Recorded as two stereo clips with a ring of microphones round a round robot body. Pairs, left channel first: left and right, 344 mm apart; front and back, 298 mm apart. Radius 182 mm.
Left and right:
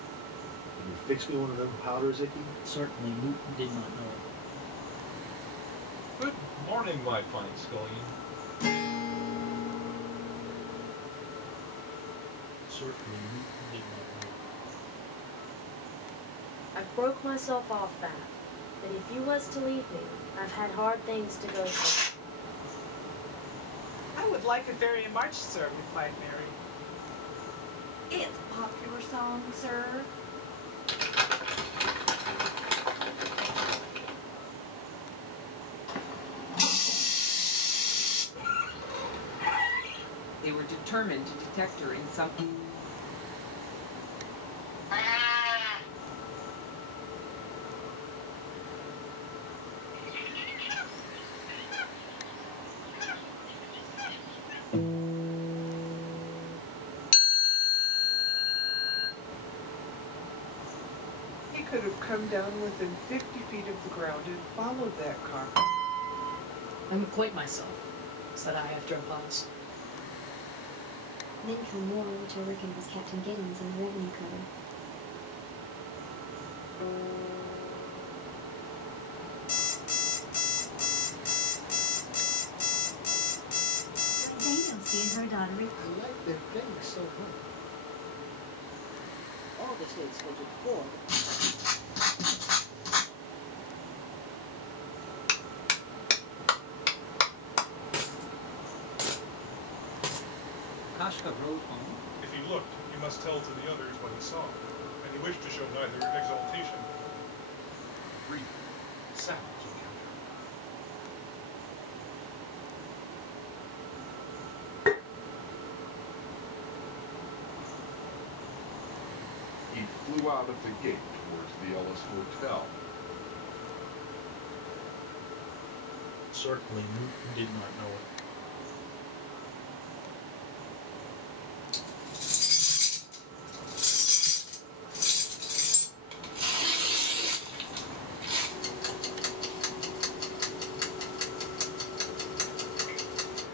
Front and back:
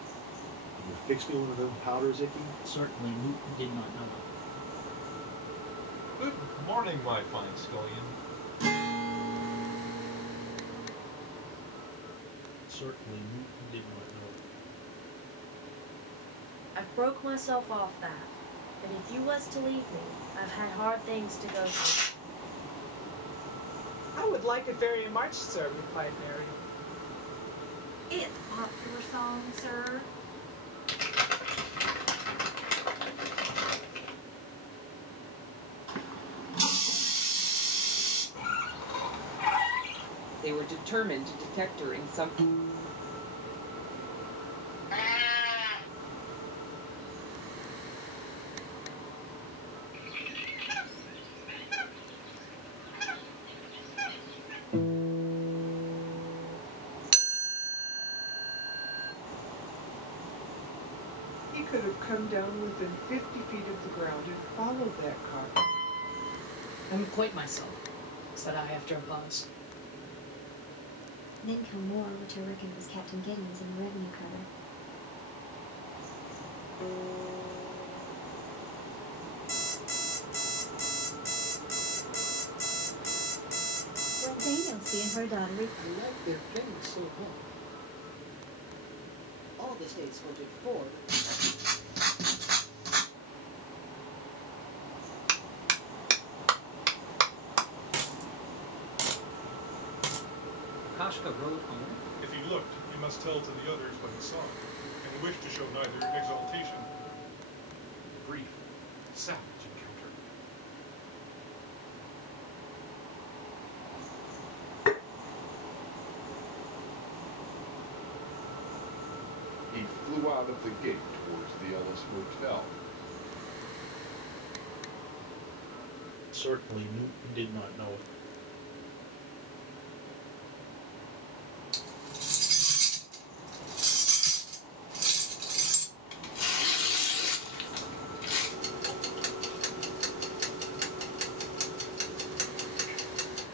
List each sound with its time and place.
0.8 s a man speaking: 145° right, 0.9 m
2.6 s a man speaking: 60° right, 1.4 m
6.2 s a man speaking: 115° right, 1.6 m
8.6 s a guitar: 150° left, 0.6 m
12.7 s a man speaking: 25° right, 1.4 m
16.8 s a woman speaking: 170° left, 1.1 m
21.5 s tearing paper: 25° right, 1.4 m
24.2 s a woman speaking: 75° left, 1.1 m
28.1 s a woman speaking: 145° left, 1.7 m
30.9 s crumpling: 30° right, 1.2 m
35.9 s a running tap: 135° left, 1.8 m
38.4 s a squeak: 25° left, 0.6 m
40.4 s a woman speaking: 110° left, 1.6 m
42.4 s a piano: 140° left, 1.0 m
44.9 s a cat meowing: 55° left, 0.6 m
49.9 s a bird: 85° left, 1.8 m
54.7 s a guitar: 135° left, 1.8 m
57.1 s a chime: 130° left, 1.3 m
61.5 s a woman speaking: 5° left, 1.5 m
65.6 s a piano: 60° right, 0.6 m
66.9 s a man speaking: 35° right, 1.0 m
71.4 s a woman speaking: 25° right, 1.2 m
76.8 s a guitar: 45° left, 1.0 m
79.5 s an alarm clock: 80° left, 1.6 m
84.2 s a woman speaking: 110° left, 1.7 m
85.8 s a man speaking: 125° left, 1.9 m
89.6 s a man speaking: 170° left, 0.9 m
91.1 s writing: 120° left, 1.0 m
95.3 s a clap: 140° left, 1.1 m
97.9 s a dropped coin: 175° right, 0.8 m
100.8 s a man speaking: 100° left, 1.1 m
102.2 s a man speaking: 140° left, 1.5 m
106.0 s a bell: 65° left, 0.7 m
108.1 s a man speaking: 135° left, 2.0 m
114.9 s tapping: 20° right, 1.2 m
119.7 s a man speaking: 125° left, 1.6 m
126.3 s a man speaking: 125° left, 1.8 m
131.7 s cutlery clinking: 145° left, 1.2 m
135.9 s tearing paper: 20° right, 0.7 m
138.5 s ticking: 150° left, 1.1 m